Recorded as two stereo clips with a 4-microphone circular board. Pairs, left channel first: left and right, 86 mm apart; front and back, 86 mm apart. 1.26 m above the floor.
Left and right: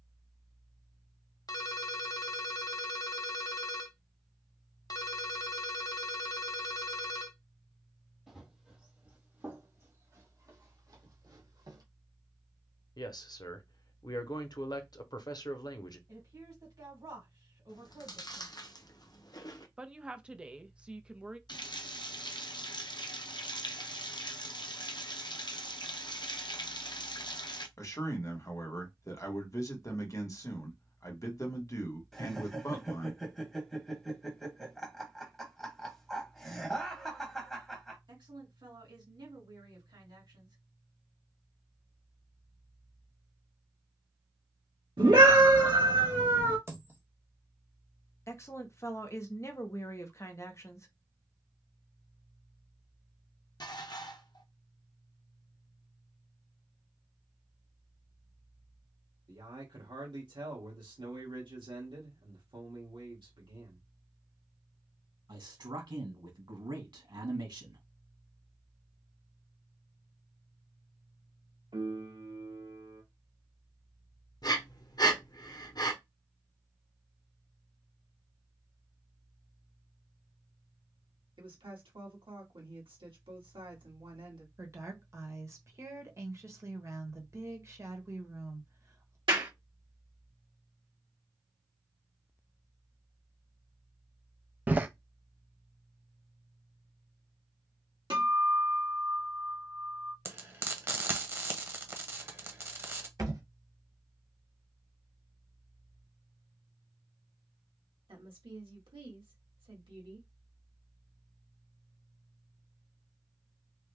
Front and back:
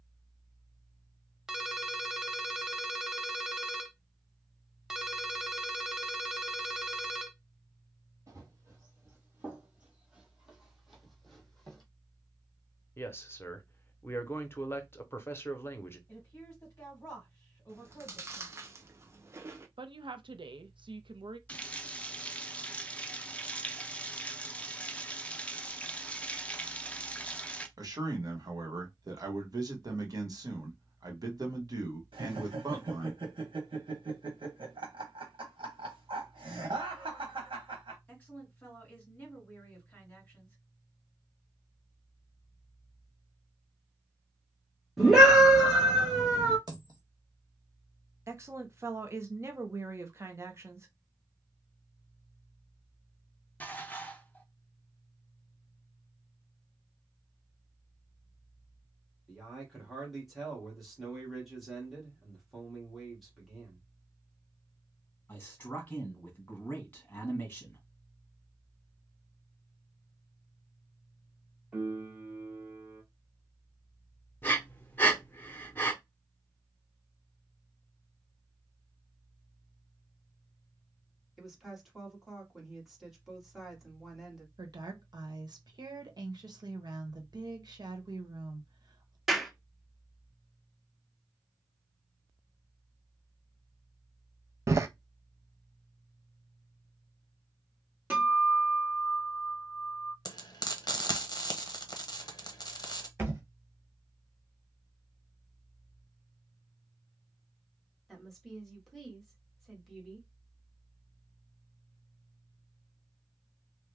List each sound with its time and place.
1.5 s a ringtone: 100° left, 0.6 m
8.3 s running footsteps: 175° right, 1.5 m; by 11.8 s 80° right, 1.9 m
13.0 s a man speaking: 60° left, 0.7 m
16.1 s a woman speaking: 65° right, 1.5 m
17.7 s chewing: 125° left, 0.6 m
19.8 s a woman speaking: 170° right, 0.5 m
21.5 s a running tap: 75° left, 0.5 m
27.8 s a man speaking: 140° left, 1.0 m
32.1 s laughter: 175° left, 1.1 m
38.1 s a woman speaking: 70° right, 2.5 m
45.0 s a scream: 95° right, 1.7 m
46.7 s a dropped coin: 145° right, 1.2 m
48.3 s a woman speaking: 135° left, 0.8 m
53.6 s dishes clattering: 70° left, 0.6 m
59.3 s a man speaking: 90° right, 1.7 m
65.3 s a man speaking: 65° right, 1.7 m
71.7 s a piano: 90° right, 2 m
74.4 s breathing: 65° left, 0.7 m
81.4 s a woman speaking: 90° right, 1.6 m
84.6 s a woman speaking: 145° right, 1.1 m
89.3 s a clap: 95° right, 2.0 m
94.7 s a door slam: 150° right, 0.5 m
98.1 s a guitar: 110° right, 1.3 m
100.2 s frying: 30° right, 0.8 m
103.2 s a thud: 120° right, 1.7 m
108.1 s a woman speaking: 85° right, 1.5 m